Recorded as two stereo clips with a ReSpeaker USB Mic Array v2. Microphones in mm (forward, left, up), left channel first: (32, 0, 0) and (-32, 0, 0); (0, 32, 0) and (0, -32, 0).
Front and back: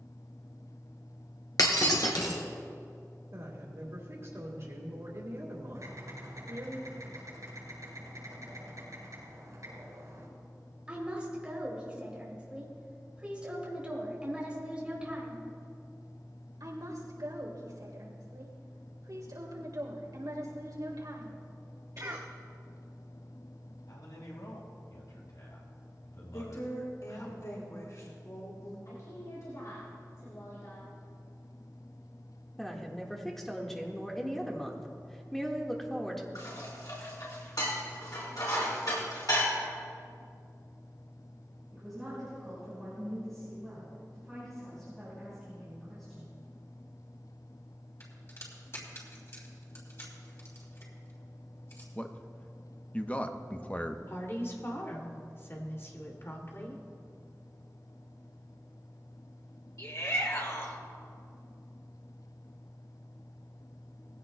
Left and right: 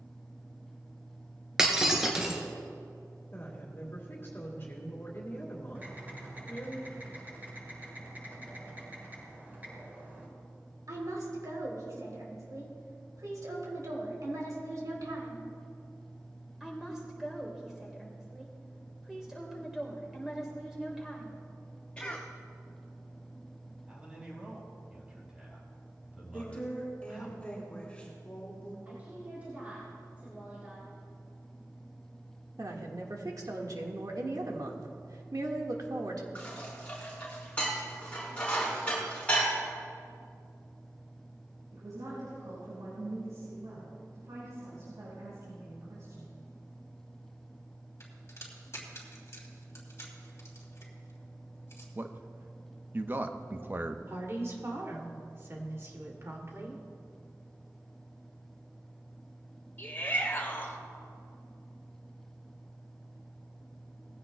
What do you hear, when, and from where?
1.6 s breaking glass: 10° right, 2.0 m
3.3 s a woman speaking: 150° left, 2.5 m
5.8 s typing on a keyboard: 150° right, 4.5 m
10.9 s a woman speaking: 110° right, 3 m
16.6 s a woman speaking: 175° right, 3 m
22.0 s a cough: 160° left, 1.4 m
23.9 s a man speaking: 15° right, 5 m
26.3 s a woman speaking: 20° left, 2.5 m
28.9 s a woman speaking: 30° right, 3.5 m
32.6 s a woman speaking: 85° right, 1.5 m
36.4 s dishes clattering: 20° left, 5 m
41.7 s a woman speaking: 90° right, 4.5 m
48.0 s a crack: 45° left, 3 m
52.0 s a man speaking: 55° right, 0.7 m
54.1 s a woman speaking: 45° right, 2.5 m
59.8 s a shout: 35° left, 3 m